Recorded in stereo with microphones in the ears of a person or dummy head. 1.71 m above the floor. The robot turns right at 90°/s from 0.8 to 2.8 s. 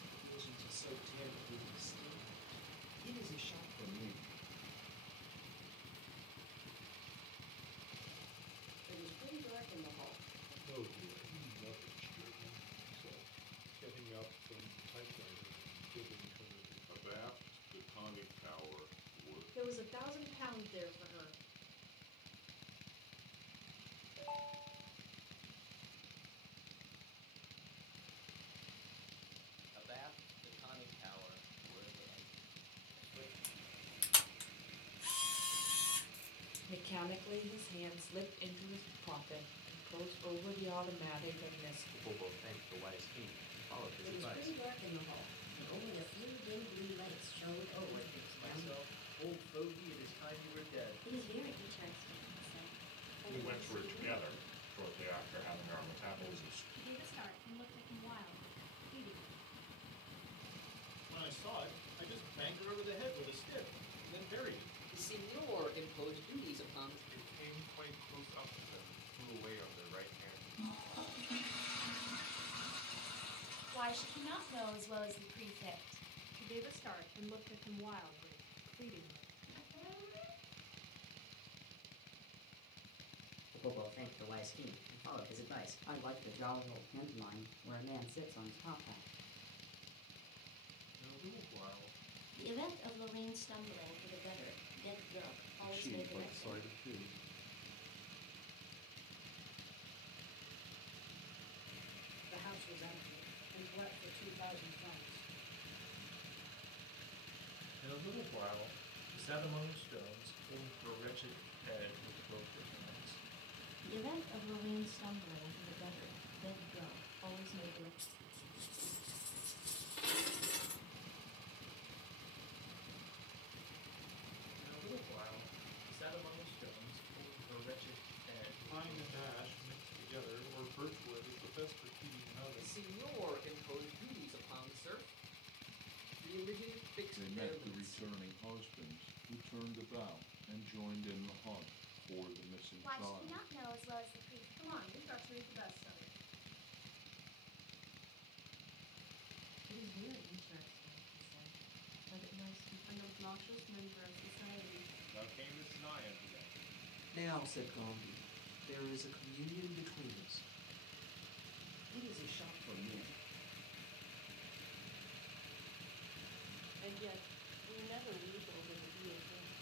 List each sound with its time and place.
0.1 s a woman speaking: 115° right, 1.1 m; by 2.6 s 55° left, 1.1 m
3.0 s a man speaking: 5° left (ahead or behind), 1.3 m
8.9 s a woman speaking: 60° left (ahead or behind), 1.6 m
10.6 s a man speaking: 5° left (ahead or behind), 1.0 m
16.9 s a man speaking: 25° left (ahead or behind), 0.9 m
19.6 s a woman speaking: 65° left (ahead or behind), 2.0 m
24.2 s a ringtone: centre (ahead or behind), 0.8 m
29.8 s a man speaking: 20° right (ahead or behind), 0.8 m
33.4 s a camera shutter: 30° left (ahead or behind), 0.8 m
36.7 s a woman speaking: 15° left (ahead or behind), 1.1 m
41.9 s a man speaking: 5° right (ahead or behind), 0.6 m
44.0 s a woman speaking: 50° left (ahead or behind), 0.9 m
47.7 s a man speaking: 45° left (ahead or behind), 0.8 m
51.0 s a woman speaking: 30° left (ahead or behind), 0.9 m
53.3 s a man speaking: 15° left (ahead or behind), 2 m
56.7 s a woman speaking: 20° left (ahead or behind), 2 m
61.1 s a man speaking: 15° left (ahead or behind), 1.9 m
64.9 s a man speaking: 25° left (ahead or behind), 1.1 m
67.1 s a man speaking: 60° left (ahead or behind), 1.1 m
70.6 s a toilet flushing: 10° left (ahead or behind), 1.8 m
73.7 s a woman speaking: 5° left (ahead or behind), 1.2 m
76.4 s a woman speaking: 5° left (ahead or behind), 0.8 m
79.5 s a squeak: 25° left (ahead or behind), 2 m
83.5 s a man speaking: 50° left (ahead or behind), 0.6 m
85.9 s a man speaking: 30° left (ahead or behind), 0.7 m
91.0 s a man speaking: 75° left (ahead or behind), 1.5 m
92.4 s a woman speaking: 50° left (ahead or behind), 1.1 m
95.6 s a man speaking: 15° left (ahead or behind), 0.5 m
102.3 s a man speaking: 40° left (ahead or behind), 1.0 m
107.8 s a man speaking: 50° right (ahead or behind), 1.0 m
113.8 s a woman speaking: centre (ahead or behind), 0.5 m
118.0 s a dropped coin: 30° left (ahead or behind), 1.1 m
124.6 s a man speaking: 55° left (ahead or behind), 1.0 m
128.7 s a man speaking: 40° left (ahead or behind), 2 m
132.6 s a man speaking: 15° right (ahead or behind), 0.7 m
137.2 s a man speaking: 10° left (ahead or behind), 1.5 m
142.8 s a woman speaking: 10° left (ahead or behind), 0.6 m
144.6 s a woman speaking: 45° left (ahead or behind), 1.1 m
149.7 s a woman speaking: 5° right (ahead or behind), 0.5 m
152.9 s a woman speaking: 60° left (ahead or behind), 1.5 m
155.1 s a man speaking: 10° left (ahead or behind), 1.4 m
157.1 s a woman speaking: 50° left (ahead or behind), 0.9 m
161.9 s a man speaking: 15° right (ahead or behind), 0.5 m
166.8 s a woman speaking: 30° right (ahead or behind), 0.6 m